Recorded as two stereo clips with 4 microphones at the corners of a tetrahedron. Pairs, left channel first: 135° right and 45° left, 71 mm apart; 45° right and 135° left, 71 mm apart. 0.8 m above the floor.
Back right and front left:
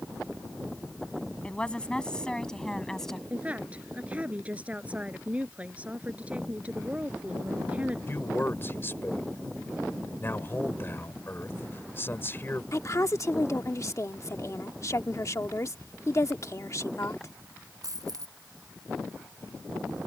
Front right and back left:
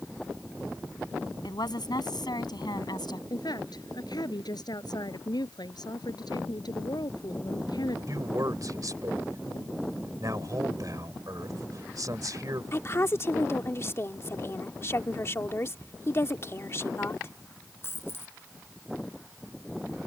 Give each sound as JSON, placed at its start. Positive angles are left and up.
{"t": 1.4, "sound": "a woman speaking", "azimuth_deg": -60}
{"t": 3.3, "sound": "a woman speaking", "azimuth_deg": -25}
{"t": 8.1, "sound": "a man speaking", "azimuth_deg": 170}
{"t": 12.7, "sound": "a woman speaking", "azimuth_deg": -95}
{"t": 17.8, "sound": "a dropped coin", "azimuth_deg": 10}